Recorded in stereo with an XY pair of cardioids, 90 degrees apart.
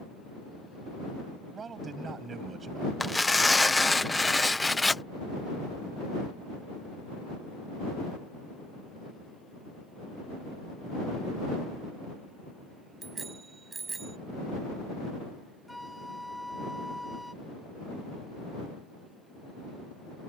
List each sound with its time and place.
1.5 s a man speaking: 50° right
3.0 s tearing paper: 15° left
13.0 s a bicycle bell: 40° right
15.7 s a flute: 5° left